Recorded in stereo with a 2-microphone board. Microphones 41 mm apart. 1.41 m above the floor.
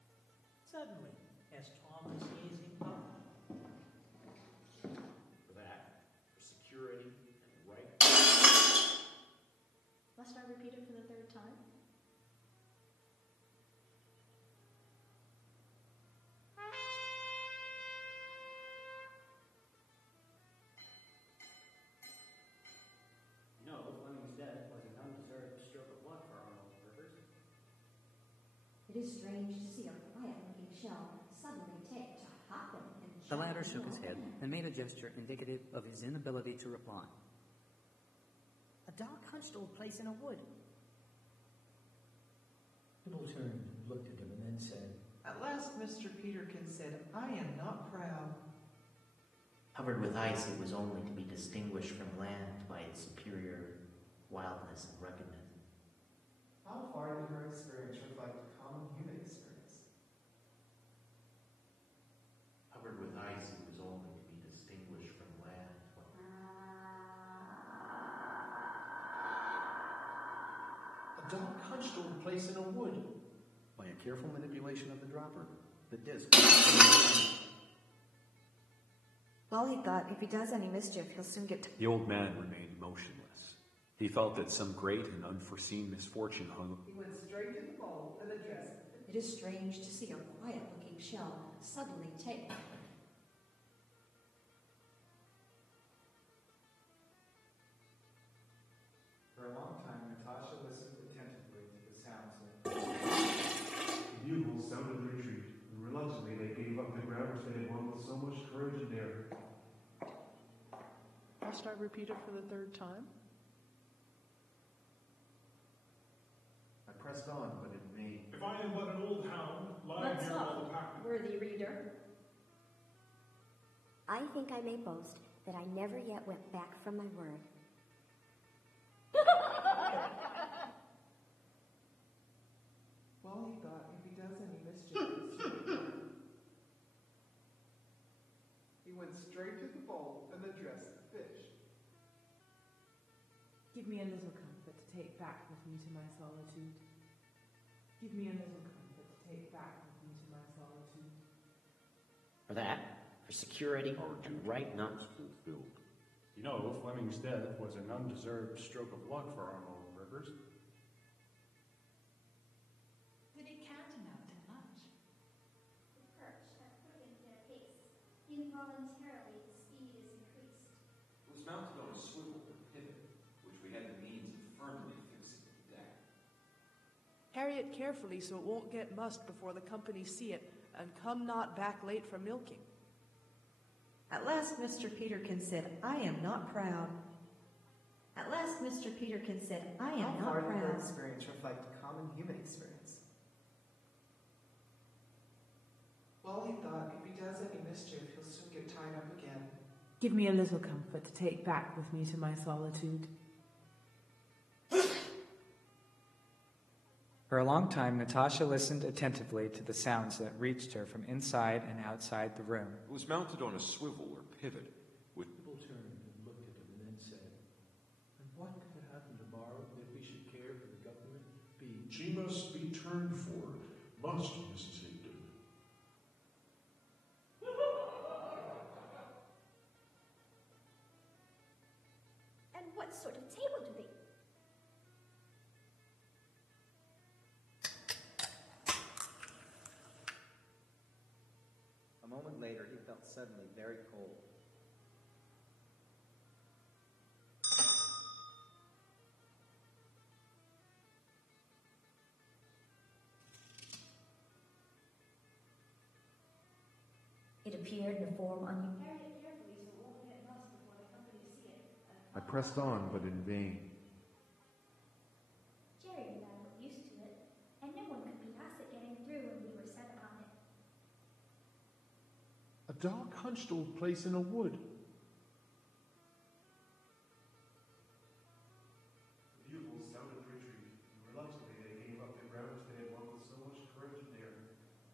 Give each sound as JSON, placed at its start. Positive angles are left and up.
{"t": 0.7, "sound": "a man speaking", "side_deg": 60, "distance_m": 1.5}
{"t": 2.0, "sound": "footsteps", "side_deg": 45, "distance_m": 3.0}
{"t": 5.5, "sound": "a man speaking", "side_deg": 75, "distance_m": 2.0}
{"t": 8.0, "sound": "breaking glass", "side_deg": -30, "distance_m": 3.0}
{"t": 10.2, "sound": "a woman speaking", "side_deg": 5, "distance_m": 3.0}
{"t": 16.6, "sound": "a trumpet", "side_deg": 25, "distance_m": 1.1}
{"t": 20.8, "sound": "a clink", "side_deg": 80, "distance_m": 6.0}
{"t": 23.6, "sound": "a man speaking", "side_deg": 45, "distance_m": 2.0}
{"t": 28.9, "sound": "a woman speaking", "side_deg": -25, "distance_m": 2.5}
{"t": 33.3, "sound": "a man speaking", "side_deg": 65, "distance_m": 0.5}
{"t": 38.9, "sound": "a man speaking", "side_deg": 65, "distance_m": 0.8}
{"t": 43.0, "sound": "a man speaking", "side_deg": 65, "distance_m": 1.8}
{"t": 45.2, "sound": "a woman speaking", "side_deg": 30, "distance_m": 2.0}
{"t": 49.8, "sound": "a man speaking", "side_deg": 5, "distance_m": 2.0}
{"t": 56.6, "sound": "a man speaking", "side_deg": -10, "distance_m": 6.0}
{"t": 62.7, "sound": "a man speaking", "side_deg": 40, "distance_m": 4.5}
{"t": 66.1, "sound": "frying", "side_deg": -30, "distance_m": 3.0}
{"t": 71.2, "sound": "a man speaking", "side_deg": -45, "distance_m": 2.5}
{"t": 73.8, "sound": "a man speaking", "side_deg": -45, "distance_m": 1.2}
{"t": 76.3, "sound": "breaking glass", "side_deg": -30, "distance_m": 1.7}
{"t": 79.5, "sound": "a woman speaking", "side_deg": -75, "distance_m": 0.9}
{"t": 81.8, "sound": "a man speaking", "side_deg": -65, "distance_m": 0.7}
{"t": 86.9, "sound": "a woman speaking", "side_deg": 50, "distance_m": 5.5}
{"t": 89.1, "sound": "a woman speaking", "side_deg": -25, "distance_m": 2.5}
{"t": 92.5, "sound": "a squeak", "side_deg": 40, "distance_m": 1.5}
{"t": 99.4, "sound": "a man speaking", "side_deg": 35, "distance_m": 5.0}
{"t": 102.7, "sound": "a toilet flushing", "side_deg": -20, "distance_m": 1.5}
{"t": 104.1, "sound": "a man speaking", "side_deg": 30, "distance_m": 2.5}
{"t": 109.3, "sound": "footsteps", "side_deg": -20, "distance_m": 1.4}
{"t": 111.4, "sound": "a woman speaking", "side_deg": -35, "distance_m": 0.5}
{"t": 116.9, "sound": "a man speaking", "side_deg": 65, "distance_m": 2.0}
{"t": 118.3, "sound": "a man speaking", "side_deg": 45, "distance_m": 4.0}
{"t": 120.0, "sound": "a woman speaking", "side_deg": 0, "distance_m": 2.0}
{"t": 124.1, "sound": "a woman speaking", "side_deg": -55, "distance_m": 0.6}
{"t": 129.1, "sound": "laughter", "side_deg": 40, "distance_m": 0.6}
{"t": 133.2, "sound": "a woman speaking", "side_deg": 70, "distance_m": 1.1}
{"t": 134.9, "sound": "laughter", "side_deg": 10, "distance_m": 2.0}
{"t": 138.8, "sound": "a woman speaking", "side_deg": 35, "distance_m": 2.5}
{"t": 143.7, "sound": "a woman speaking", "side_deg": -50, "distance_m": 0.8}
{"t": 148.0, "sound": "a woman speaking", "side_deg": 40, "distance_m": 1.8}
{"t": 152.5, "sound": "a man speaking", "side_deg": -30, "distance_m": 0.8}
{"t": 154.0, "sound": "a man speaking", "side_deg": -70, "distance_m": 0.8}
{"t": 156.4, "sound": "a man speaking", "side_deg": -20, "distance_m": 1.5}
{"t": 163.3, "sound": "a woman speaking", "side_deg": 5, "distance_m": 2.0}
{"t": 165.9, "sound": "a woman speaking", "side_deg": 5, "distance_m": 5.5}
{"t": 171.3, "sound": "a man speaking", "side_deg": 45, "distance_m": 4.0}
{"t": 177.3, "sound": "a woman speaking", "side_deg": 5, "distance_m": 0.6}
{"t": 184.1, "sound": "a woman speaking", "side_deg": -55, "distance_m": 1.0}
{"t": 188.2, "sound": "a woman speaking", "side_deg": 30, "distance_m": 1.2}
{"t": 190.0, "sound": "a man speaking", "side_deg": 55, "distance_m": 2.0}
{"t": 196.2, "sound": "a woman speaking", "side_deg": -5, "distance_m": 5.5}
{"t": 200.0, "sound": "a woman speaking", "side_deg": -50, "distance_m": 0.5}
{"t": 204.7, "sound": "a sneeze", "side_deg": 10, "distance_m": 1.0}
{"t": 207.3, "sound": "a man speaking", "side_deg": 15, "distance_m": 0.5}
{"t": 212.9, "sound": "a man speaking", "side_deg": -40, "distance_m": 0.7}
{"t": 215.4, "sound": "a man speaking", "side_deg": 45, "distance_m": 2.0}
{"t": 221.9, "sound": "a man speaking", "side_deg": -10, "distance_m": 3.5}
{"t": 227.4, "sound": "laughter", "side_deg": 15, "distance_m": 4.5}
{"t": 232.5, "sound": "a woman speaking", "side_deg": -5, "distance_m": 1.3}
{"t": 237.6, "sound": "a pop", "side_deg": -20, "distance_m": 0.6}
{"t": 242.0, "sound": "a man speaking", "side_deg": -65, "distance_m": 1.0}
{"t": 247.4, "sound": "a bell", "side_deg": 65, "distance_m": 1.4}
{"t": 253.2, "sound": "scissors", "side_deg": -60, "distance_m": 1.3}
{"t": 257.4, "sound": "a woman speaking", "side_deg": 25, "distance_m": 2.0}
{"t": 258.8, "sound": "a woman speaking", "side_deg": 30, "distance_m": 2.5}
{"t": 262.1, "sound": "a man speaking", "side_deg": 55, "distance_m": 0.6}
{"t": 265.8, "sound": "a woman speaking", "side_deg": -10, "distance_m": 3.5}
{"t": 272.7, "sound": "a man speaking", "side_deg": -5, "distance_m": 0.6}
{"t": 279.3, "sound": "a man speaking", "side_deg": -20, "distance_m": 7.0}